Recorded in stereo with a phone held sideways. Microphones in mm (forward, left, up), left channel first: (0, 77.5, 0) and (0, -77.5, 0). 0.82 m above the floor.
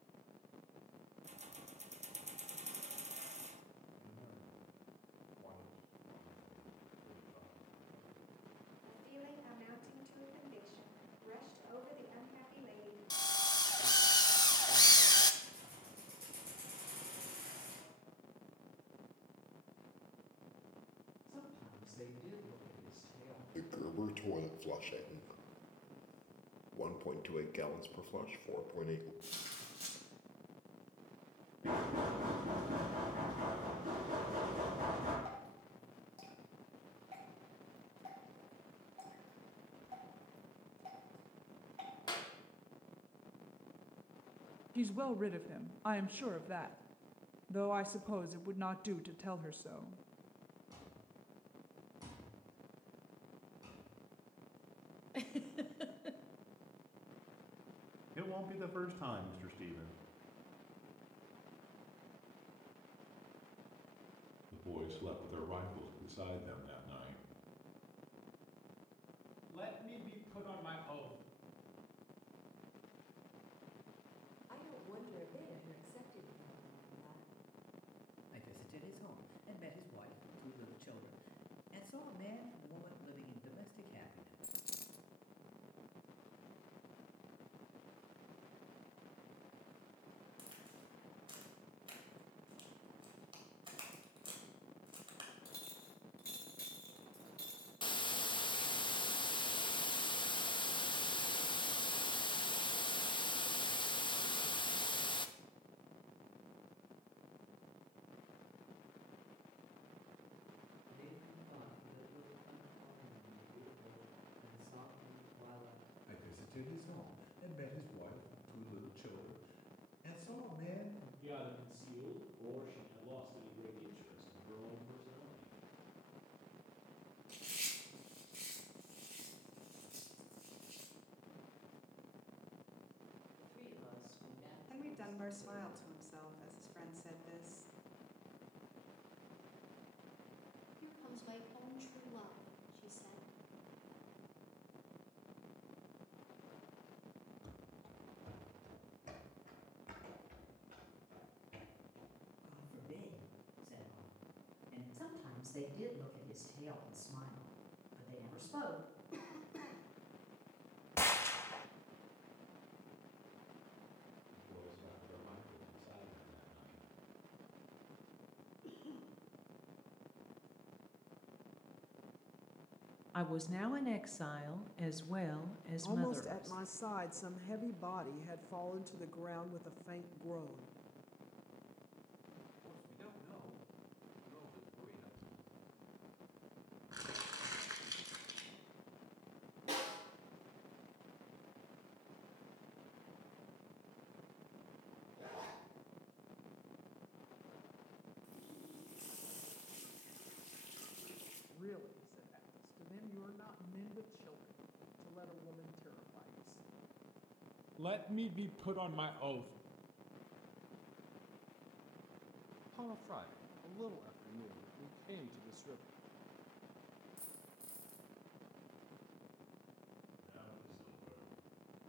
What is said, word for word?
A Gerber toilet flushing. one point two eight gallons per flush, four point eight. She's well rid of him, I am sure of that, though I suppose it would not do to tell her so. It won't be the first time, Mister Stevens. The boys slept with their rifles beside them that night. Let me be put on my oath. I don't wonder if they ever accepted him like that. I visited his home and met his wife and two little children, and saw a man and woman living in domestic happiness. To his home and met his wife and two little children, and saw a man. The item concealed, or she had lost any great interest in her own personality. The three of us, we met. Henry Dunbar smiled to himself as his friend said this. Here comes my own true love, she said. Sometimes they did look at his tail and smile, but they never spoke. I was now in exile as well as motherless. Almost at my side, some heavy body had fallen to the ground with a faint groan. Really, said Atlas, to them you are not men but children, to let a woman terrify you. Let me be put on my oath. On a Friday, a little afternoon, we came to this river.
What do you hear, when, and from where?
1.2 s keys jangling: 45° right (ahead or behind), 0.8 m
4.0 s a man speaking: 45° left (ahead or behind), 4.5 m
8.8 s a woman speaking: 75° right (ahead or behind), 2.5 m
13.1 s a drill: 25° left (ahead or behind), 0.7 m
15.4 s keys jangling: 90° right, 5.5 m
21.3 s a woman speaking: 5° left (ahead or behind), 6 m
23.6 s a toilet flushing: 55° left (ahead or behind), 0.6 m
29.2 s tearing paper: 45° right (ahead or behind), 4.5 m
31.6 s knocking: 60° right (ahead or behind), 7 m
35.2 s dripping: 45° right (ahead or behind), 3.5 m
42.1 s a clap: 30° left (ahead or behind), 1.3 m
44.8 s a woman speaking: 10° right (ahead or behind), 0.6 m
50.7 s an alarm clock: 25° right (ahead or behind), 4.5 m
55.1 s a giggle: 5° left (ahead or behind), 0.6 m
58.1 s a man speaking: 15° right (ahead or behind), 1.1 m
64.5 s a man speaking: 45° right (ahead or behind), 1.9 m
69.5 s a man speaking: 10° left (ahead or behind), 6 m
74.5 s a woman speaking: 20° left (ahead or behind), 3 m
78.3 s a man speaking: 65° left (ahead or behind), 1.5 m
84.4 s a dropped coin: 85° left, 0.5 m
90.4 s a crack: 35° right (ahead or behind), 3 m
95.5 s a clink: 85° left, 2.5 m
97.8 s a hiss: 30° left (ahead or behind), 0.7 m
110.9 s a man speaking: 65° right (ahead or behind), 6 m
116.1 s a man speaking: 80° left, 3.5 m
121.2 s a man speaking: 50° right (ahead or behind), 2.5 m
127.3 s chewing: 65° right (ahead or behind), 6.5 m
133.4 s a woman speaking: 10° left (ahead or behind), 7.5 m
134.7 s a woman speaking: centre (ahead or behind), 2.5 m
140.8 s a woman speaking: 40° left (ahead or behind), 1.9 m
147.4 s running footsteps: 30° right (ahead or behind), 1.0 m; by 152.2 s 60° right (ahead or behind), 5.5 m
152.4 s a man speaking: 75° right (ahead or behind), 6 m
154.9 s a woman speaking: 20° right (ahead or behind), 6.5 m
159.1 s a cough: 10° left (ahead or behind), 2 m
161.0 s a gunshot: 15° left (ahead or behind), 0.6 m
164.3 s a man speaking: 75° right (ahead or behind), 4.5 m
168.6 s a cough: 45° left (ahead or behind), 1.8 m
173.1 s a woman speaking: 5° left (ahead or behind), 0.9 m
175.8 s a woman speaking: 15° left (ahead or behind), 0.6 m
182.6 s a man speaking: 10° left (ahead or behind), 2.5 m
185.2 s crumpling: 25° right (ahead or behind), 1.5 m
189.7 s a snare drum: 45° right (ahead or behind), 5.5 m
195.2 s a zipper: 30° right (ahead or behind), 3.5 m
198.2 s a running tap: 50° left (ahead or behind), 1.8 m
201.5 s a woman speaking: 15° left (ahead or behind), 1.1 m
207.8 s a man speaking: 40° right (ahead or behind), 0.6 m
212.7 s a man speaking: 25° right (ahead or behind), 0.6 m
217.2 s a dropped coin: 80° right, 2 m
220.2 s a man speaking: 50° right (ahead or behind), 7 m